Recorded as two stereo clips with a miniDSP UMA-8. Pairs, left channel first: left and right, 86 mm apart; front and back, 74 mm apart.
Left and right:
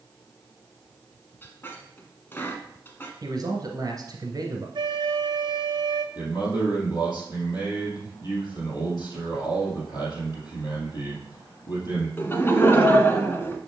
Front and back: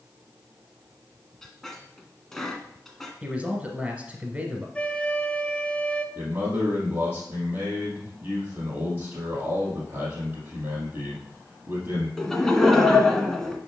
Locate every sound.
1.4 s a squeak: 80° left, 1.1 m
3.2 s a man speaking: 110° right, 1.5 m
4.8 s a flute: 70° right, 0.6 m
6.2 s a man speaking: 120° left, 4 m
12.2 s laughter: 80° left, 1.1 m